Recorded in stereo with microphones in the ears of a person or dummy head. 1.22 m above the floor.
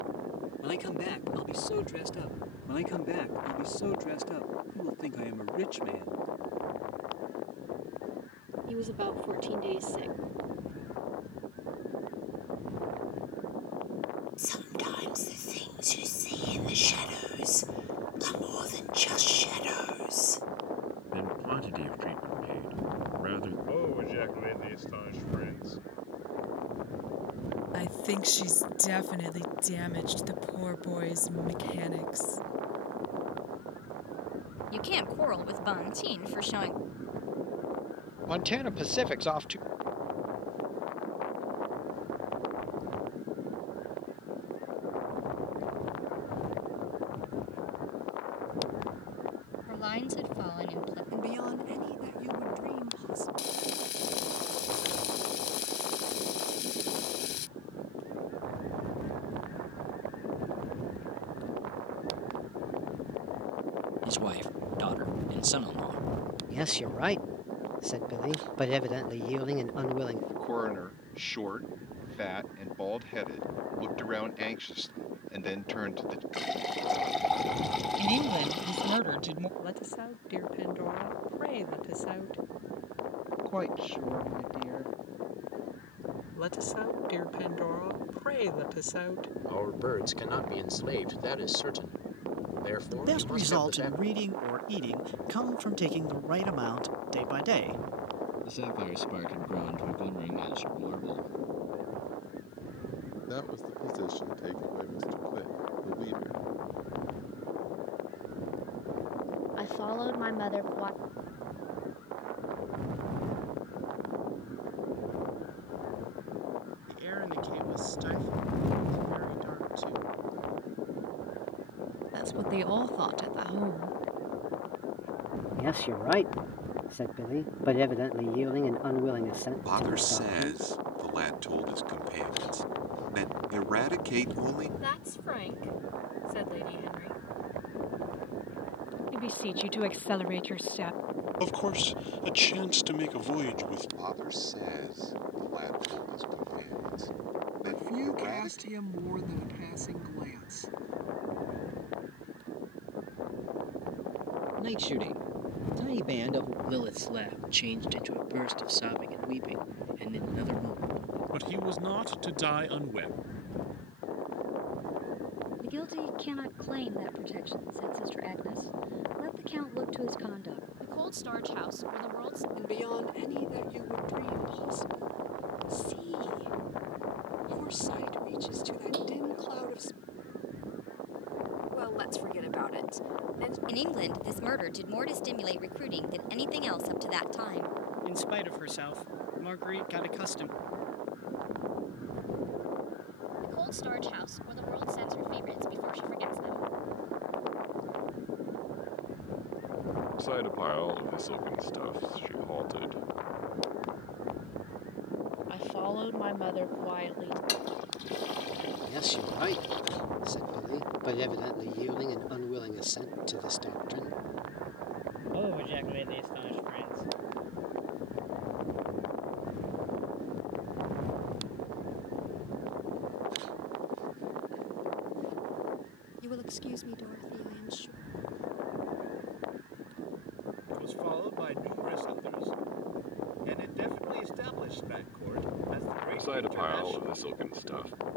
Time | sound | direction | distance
0.6 | a man speaking | 60° left (ahead or behind) | ?
2.7 | a man speaking | 65° left (ahead or behind) | ?
8.7 | a woman speaking | 35° right (ahead or behind) | ?
14.4 | whispering | 80° left | ?
21.1 | a man speaking | 40° right (ahead or behind) | ?
23.7 | a man speaking | 65° left (ahead or behind) | ?
27.7 | a woman speaking | 55° left (ahead or behind) | ?
34.7 | a woman speaking | 75° left (ahead or behind) | ?
38.3 | a man speaking | centre (ahead or behind) | ?
49.7 | a woman speaking | 60° left (ahead or behind) | ?
51.1 | a woman speaking | 75° right (ahead or behind) | ?
53.4 | frying | 55° left (ahead or behind) | ?
64.0 | a man speaking | 75° right (ahead or behind) | ?
66.5 | a man speaking | centre (ahead or behind) | ?
70.3 | a man speaking | centre (ahead or behind) | ?
76.3 | a running tap | 5° left (ahead or behind) | ?
78.0 | a woman speaking | 35° right (ahead or behind) | ?
79.6 | a woman speaking | 45° left (ahead or behind) | ?
83.5 | a woman speaking | centre (ahead or behind) | ?
86.3 | a woman speaking | 75° left (ahead or behind) | ?
89.5 | a man speaking | 25° left (ahead or behind) | ?
92.9 | a man speaking | 75° right (ahead or behind) | ?
98.5 | a man speaking | 40° left (ahead or behind) | ?
103.3 | a man speaking | 20° left (ahead or behind) | ?
109.6 | a woman speaking | 20° left (ahead or behind) | ?
116.9 | a woman speaking | 80° right | ?
122.1 | a woman speaking | 45° right (ahead or behind) | ?
125.6 | a man speaking | 10° left (ahead or behind) | ?
129.7 | a man speaking | 60° right (ahead or behind) | ?
134.8 | a woman speaking | 45° left (ahead or behind) | ?
139.1 | a woman speaking | 10° left (ahead or behind) | ?
141.4 | a man speaking | 35° left (ahead or behind) | ?
144.0 | a man speaking | 20° right (ahead or behind) | ?
147.6 | a woman speaking | 45° right (ahead or behind) | ?
154.6 | a man speaking | 30° right (ahead or behind) | ?
156.7 | a man speaking | 40° right (ahead or behind) | ?
161.3 | a man speaking | 50° right (ahead or behind) | ?
165.6 | a woman speaking | 5° right (ahead or behind) | ?
170.8 | a woman speaking | 80° right | ?
172.6 | a woman speaking | 30° left (ahead or behind) | ?
178.9 | a thud | 45° right (ahead or behind) | ?
181.7 | a woman speaking | 85° left | ?
183.7 | a woman speaking | 75° left (ahead or behind) | ?
188.1 | a man speaking | 55° left (ahead or behind) | ?
193.4 | a woman speaking | 55° right (ahead or behind) | ?
200.2 | a man speaking | 15° left (ahead or behind) | ?
205.5 | a woman speaking | 35° left (ahead or behind) | ?
207.5 | a toilet flushing | 35° left (ahead or behind) | ?
208.8 | a man speaking | 30° left (ahead or behind) | ?
215.3 | a man speaking | 40° right (ahead or behind) | ?
226.2 | a woman speaking | 65° left (ahead or behind) | ?
230.7 | a man speaking | 60° right (ahead or behind) | ?
236.2 | a man speaking | 10° right (ahead or behind) | ?